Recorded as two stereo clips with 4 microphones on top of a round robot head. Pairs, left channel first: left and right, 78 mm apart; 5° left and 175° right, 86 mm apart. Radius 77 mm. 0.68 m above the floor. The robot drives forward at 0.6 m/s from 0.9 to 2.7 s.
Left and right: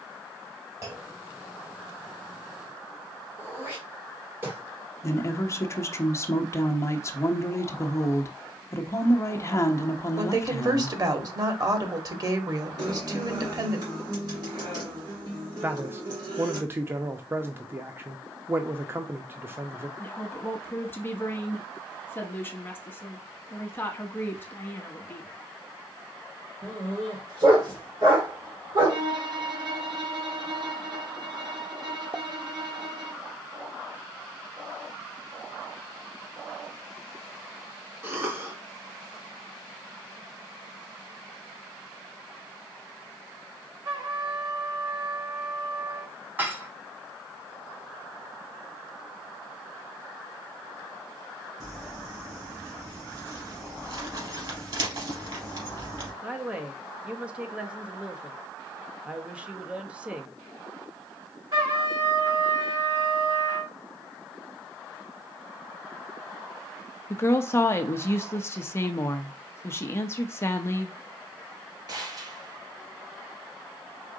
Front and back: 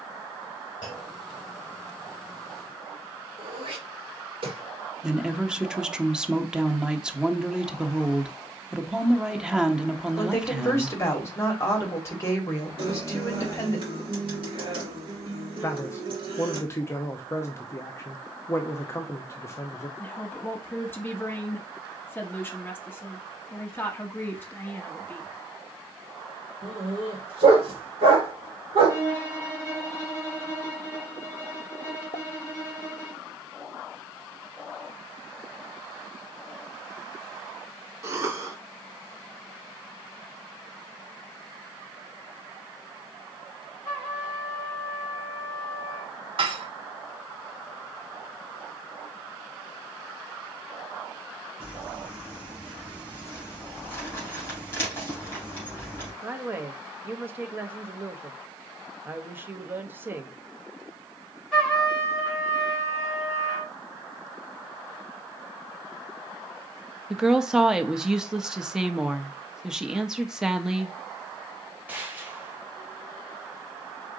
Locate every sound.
0.8 s a clunk: 35° right, 2.5 m; by 1.2 s 40° right, 2.5 m
3.4 s throat clearing: 155° right, 2.5 m
5.0 s a woman speaking: 110° left, 0.9 m
10.2 s a woman speaking: 55° right, 1.5 m
12.8 s a guitar: 135° right, 2.5 m
15.6 s a man speaking: 40° right, 0.7 m
20.0 s a woman speaking: 55° left, 1.2 m
26.6 s a dog barking: 140° right, 2.5 m
28.9 s a violin: 65° right, 1.2 m
32.1 s a pop: 20° right, 0.6 m
38.0 s a cough: 135° right, 1.5 m
43.9 s a trumpet: 60° right, 1.8 m
46.4 s dishes clattering: 160° right, 0.9 m
51.6 s crumpling: 60° right, 3 m
56.2 s a woman speaking: 150° right, 0.8 m
61.5 s a trumpet: 80° right, 3.5 m
67.1 s a woman speaking: 110° left, 0.6 m
71.9 s a gunshot: 110° right, 1.3 m